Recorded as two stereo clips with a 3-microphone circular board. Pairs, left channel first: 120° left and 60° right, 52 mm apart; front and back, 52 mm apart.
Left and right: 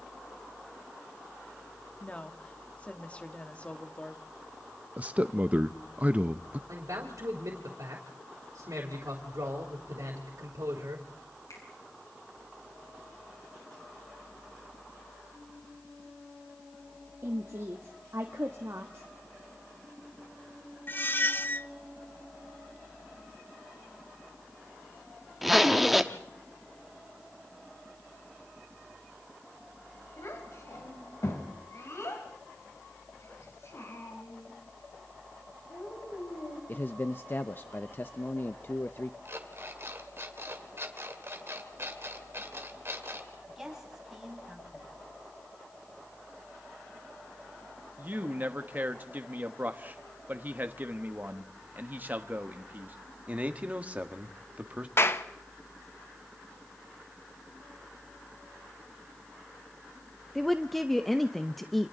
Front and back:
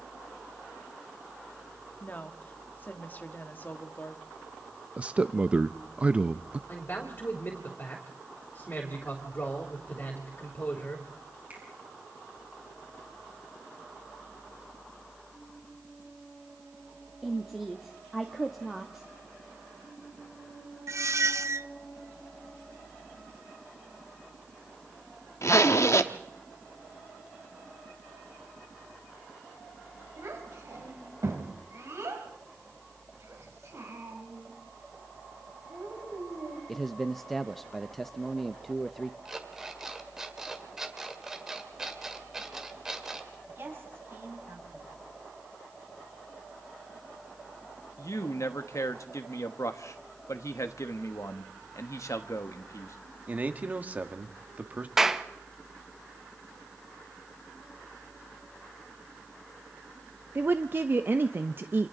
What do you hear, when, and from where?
2.0 s a woman speaking: 55° left, 1.5 m
5.0 s a man speaking: 120° right, 0.6 m
6.7 s a man speaking: 60° right, 3.5 m
11.5 s a finger snap: 120° left, 7 m
17.2 s a woman speaking: 95° right, 1.4 m
20.9 s a squeak: 165° left, 0.6 m
25.4 s a zipper: 30° left, 1.1 m
30.2 s a child speaking: 150° left, 4 m
36.7 s a man speaking: 85° left, 0.6 m
39.2 s an alarm clock: 100° right, 2 m
43.5 s a woman speaking: 140° right, 6.5 m
48.0 s a man speaking: 5° right, 1.4 m
53.3 s a man speaking: 120° right, 1.6 m
55.0 s a clap: 100° left, 1.0 m
60.4 s a woman speaking: 155° right, 0.8 m